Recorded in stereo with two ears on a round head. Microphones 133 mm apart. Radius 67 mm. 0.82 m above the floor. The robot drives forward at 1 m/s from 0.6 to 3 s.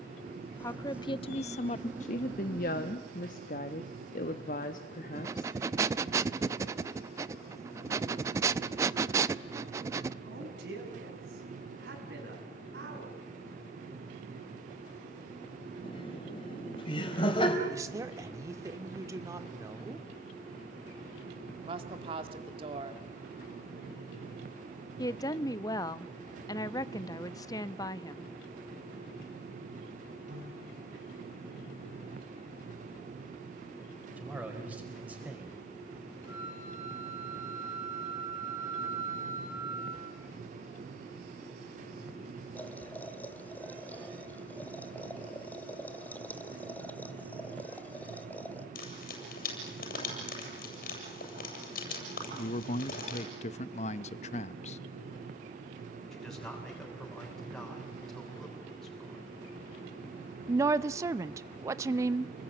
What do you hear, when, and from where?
0.6 s a woman speaking: 20° left (ahead or behind), 1.1 m; by 1.9 s 35° left (ahead or behind), 0.6 m
2.0 s a woman speaking: 50° left (ahead or behind), 1.4 m; by 5.5 s 60° left (ahead or behind), 1.3 m
5.1 s breathing: 20° right (ahead or behind), 0.5 m
10.2 s a man speaking: 85° right, 7 m
15.8 s laughter: 30° left (ahead or behind), 4.5 m
17.7 s a man speaking: 20° right (ahead or behind), 1.9 m
21.6 s a woman speaking: 35° right (ahead or behind), 2.5 m
25.0 s a woman speaking: 25° left (ahead or behind), 0.7 m
30.3 s a piano: 55° right (ahead or behind), 3.5 m
34.2 s a man speaking: 10° right (ahead or behind), 5 m
36.2 s a flute: 55° left (ahead or behind), 3.5 m
42.5 s boiling: 10° left (ahead or behind), 1.6 m
48.8 s frying: 65° left (ahead or behind), 8 m
52.4 s a man speaking: 45° left (ahead or behind), 0.8 m
56.1 s a man speaking: 5° left (ahead or behind), 6.5 m
60.5 s a woman speaking: 20° right (ahead or behind), 0.7 m